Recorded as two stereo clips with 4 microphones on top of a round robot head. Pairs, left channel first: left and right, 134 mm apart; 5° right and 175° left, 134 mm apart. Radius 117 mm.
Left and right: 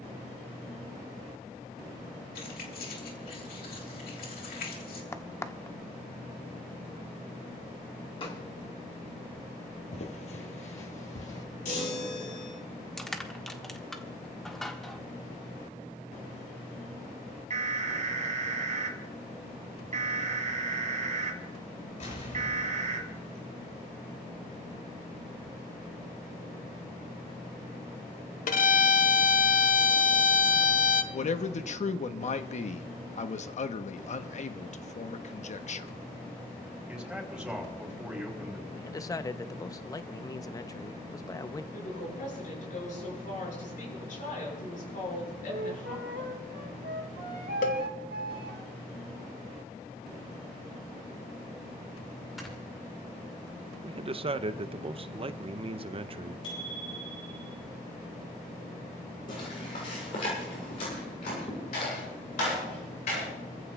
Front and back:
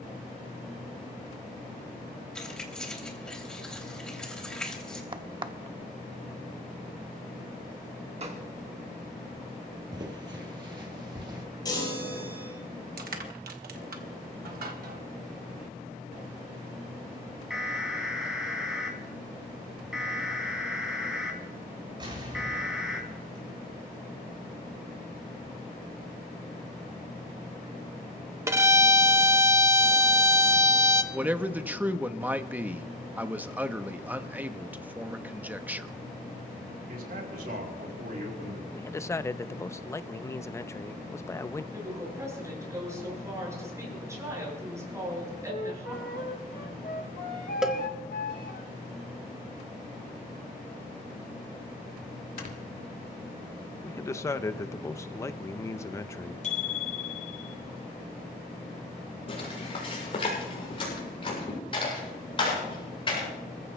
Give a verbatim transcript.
Whatever the true one might be, I was utterly unable to form a conjecture. His hat was off before he opened the door. I decided that the most likely means of entry was by a window. Biblical precedent goes so far as to speak of a child who was called Ben-Hachma. I decided that the most likely means of entry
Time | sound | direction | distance
2.4 | keys jangling | 80° left | 3 m
5.1 | a crack | 150° left | 1.1 m
8.2 | a gunshot | 140° left | 2 m
9.9 | footsteps | 120° left | 1.4 m
11.7 | a chime | 55° left | 8.5 m
13.0 | crushing | 175° left | 1.4 m
17.5 | an alarm | 100° right | 2 m
22.0 | an explosion | 120° left | 7.5 m
28.5 | a violin | 105° left | 1.0 m
31.1 | a man speaking | 100° left | 0.9 m
36.9 | a man speaking | 175° right | 5.5 m
38.7 | a man speaking | 50° left | 0.6 m
41.7 | a woman speaking | 110° left | 8.5 m
45.5 | a flute | 50° right | 0.8 m
47.6 | a cowbell | 90° left | 0.9 m
52.4 | snoring | straight ahead | 2.5 m
53.8 | a man speaking | 65° right | 0.6 m
56.4 | a bicycle bell | 25° left | 7 m
59.3 | footsteps | 40° left | 6.5 m